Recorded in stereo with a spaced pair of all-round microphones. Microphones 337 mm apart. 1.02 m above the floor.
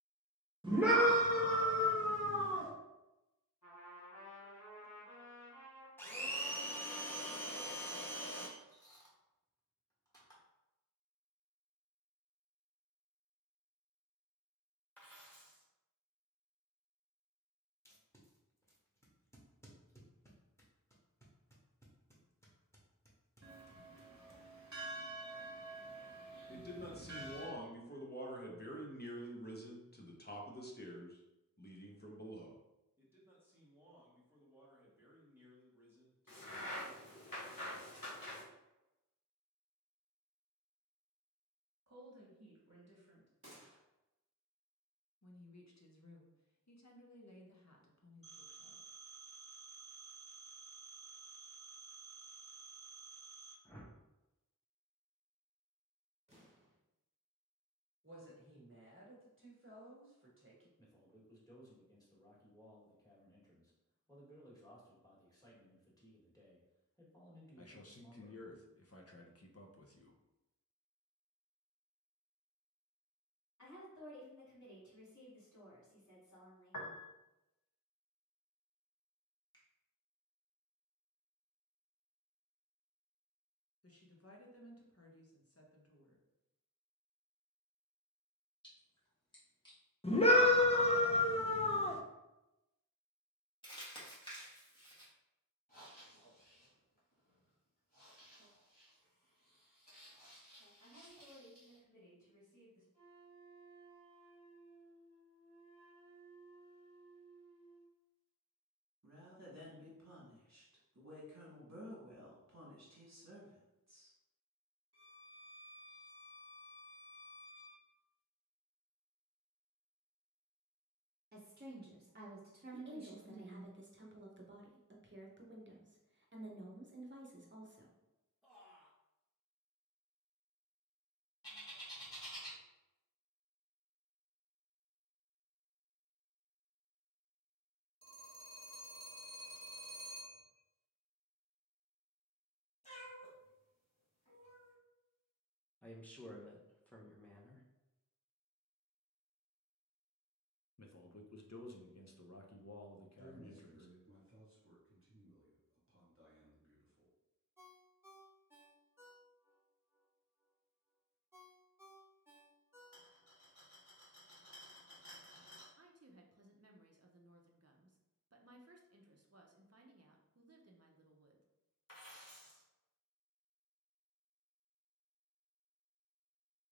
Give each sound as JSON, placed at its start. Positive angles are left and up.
{"t": 0.6, "sound": "a scream", "side_deg": -15, "distance_m": 0.8}
{"t": 3.6, "sound": "a trumpet", "side_deg": 65, "distance_m": 1.8}
{"t": 6.0, "sound": "a blender", "side_deg": 5, "distance_m": 0.5}
{"t": 8.6, "sound": "a squeak", "side_deg": 10, "distance_m": 1.0}
{"t": 15.0, "sound": "a dropped coin", "side_deg": 5, "distance_m": 1.5}
{"t": 17.9, "sound": "tape being pulled", "side_deg": 10, "distance_m": 0.7}
{"t": 23.4, "sound": "a bell", "side_deg": -55, "distance_m": 0.7}
{"t": 26.5, "sound": "a man speaking", "side_deg": 30, "distance_m": 0.6}
{"t": 33.0, "sound": "a man speaking", "side_deg": -5, "distance_m": 1.0}
{"t": 36.3, "sound": "a crack", "side_deg": 80, "distance_m": 1.2}
{"t": 41.9, "sound": "a woman speaking", "side_deg": -50, "distance_m": 1.1}
{"t": 43.4, "sound": "a gunshot", "side_deg": -40, "distance_m": 1.1}
{"t": 45.2, "sound": "a woman speaking", "side_deg": 55, "distance_m": 0.7}
{"t": 48.2, "sound": "a phone ringing", "side_deg": 40, "distance_m": 1.8}
{"t": 53.6, "sound": "a whoosh", "side_deg": 10, "distance_m": 0.7}
{"t": 56.3, "sound": "an explosion", "side_deg": -20, "distance_m": 1.1}
{"t": 58.0, "sound": "a woman speaking", "side_deg": -35, "distance_m": 1.3}
{"t": 60.8, "sound": "a man speaking", "side_deg": 10, "distance_m": 1.2}
{"t": 67.6, "sound": "a man speaking", "side_deg": 45, "distance_m": 0.6}
{"t": 73.6, "sound": "a woman speaking", "side_deg": 60, "distance_m": 1.9}
{"t": 76.7, "sound": "a piano", "side_deg": 75, "distance_m": 0.6}
{"t": 79.5, "sound": "a finger snap", "side_deg": 10, "distance_m": 0.8}
{"t": 83.8, "sound": "a woman speaking", "side_deg": 45, "distance_m": 0.8}
{"t": 88.6, "sound": "a splash", "side_deg": 15, "distance_m": 1.3}
{"t": 90.0, "sound": "a scream", "side_deg": 20, "distance_m": 0.5}
{"t": 93.6, "sound": "crumpling", "side_deg": 15, "distance_m": 1.2}
{"t": 95.7, "sound": "breathing", "side_deg": 25, "distance_m": 1.6}
{"t": 100.8, "sound": "a woman speaking", "side_deg": 60, "distance_m": 1.5}
{"t": 102.9, "sound": "a flute", "side_deg": 50, "distance_m": 1.0}
{"t": 109.0, "sound": "a woman speaking", "side_deg": -50, "distance_m": 1.3}
{"t": 114.9, "sound": "a violin", "side_deg": -50, "distance_m": 1.1}
{"t": 121.3, "sound": "a woman speaking", "side_deg": -30, "distance_m": 0.5}
{"t": 122.7, "sound": "a woman speaking", "side_deg": -35, "distance_m": 0.6}
{"t": 128.4, "sound": "a man speaking", "side_deg": 0, "distance_m": 0.9}
{"t": 131.4, "sound": "a bird", "side_deg": 10, "distance_m": 1.3}
{"t": 138.0, "sound": "a phone ringing", "side_deg": 15, "distance_m": 1.2}
{"t": 142.8, "sound": "a cat meowing", "side_deg": 20, "distance_m": 1.0}
{"t": 145.8, "sound": "a man speaking", "side_deg": 5, "distance_m": 0.7}
{"t": 150.8, "sound": "a man speaking", "side_deg": 50, "distance_m": 0.5}
{"t": 153.2, "sound": "a man speaking", "side_deg": -40, "distance_m": 1.0}
{"t": 157.6, "sound": "a ringtone", "side_deg": -5, "distance_m": 0.5}
{"t": 162.9, "sound": "a rattle", "side_deg": -55, "distance_m": 1.2}
{"t": 165.8, "sound": "a woman speaking", "side_deg": -45, "distance_m": 0.5}
{"t": 171.9, "sound": "a dropped coin", "side_deg": 70, "distance_m": 1.7}